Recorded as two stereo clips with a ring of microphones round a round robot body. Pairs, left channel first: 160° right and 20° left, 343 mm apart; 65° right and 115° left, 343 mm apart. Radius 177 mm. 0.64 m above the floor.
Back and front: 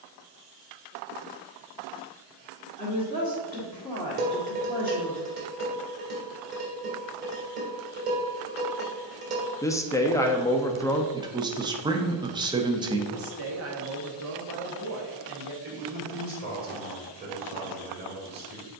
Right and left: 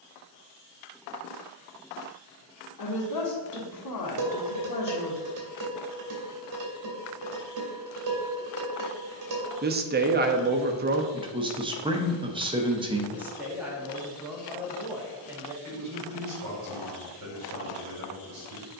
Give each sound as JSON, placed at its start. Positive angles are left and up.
{"t": 2.8, "sound": "a woman speaking", "azimuth_deg": -85, "distance_m": 1.9}
{"t": 4.2, "sound": "dishes clattering", "azimuth_deg": 80, "distance_m": 2.0}
{"t": 9.6, "sound": "a man speaking", "azimuth_deg": 130, "distance_m": 0.6}
{"t": 11.1, "sound": "a man speaking", "azimuth_deg": 70, "distance_m": 0.8}
{"t": 13.1, "sound": "a man speaking", "azimuth_deg": 30, "distance_m": 1.3}
{"t": 15.6, "sound": "a man speaking", "azimuth_deg": 85, "distance_m": 2.5}